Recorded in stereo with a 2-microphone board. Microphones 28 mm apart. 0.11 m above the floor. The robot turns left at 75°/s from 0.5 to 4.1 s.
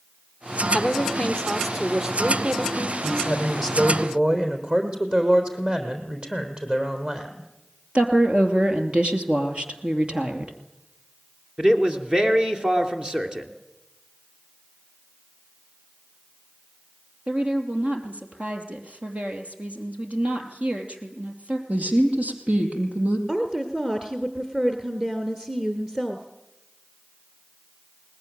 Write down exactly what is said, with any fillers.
Heaven's plain sauce, to which three tablespoons. Having bestowed the boy in accordance with their Lord's commandment, returned to their own land. Supper over and dishes washed, we retired. But it was very far from certain. The reader will not be surprised if, for various reasons, we did not hear treatment of certain. They seemed to speak in familiar. Arthur thought he would prefer to come down and see you himself.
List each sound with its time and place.
0.7 s a woman speaking: 80° left, 2.5 m; by 2.9 s 85° right, 2.5 m
3.0 s a man speaking: 40° left, 3.5 m; by 7.5 s 40° right, 3.5 m
8.0 s a woman speaking: 45° right (ahead or behind), 2.5 m
11.6 s a man speaking: 35° right (ahead or behind), 2 m
17.3 s a woman speaking: 65° right (ahead or behind), 3 m
21.7 s a woman speaking: 60° right (ahead or behind), 4 m
23.3 s a woman speaking: 25° right (ahead or behind), 1.7 m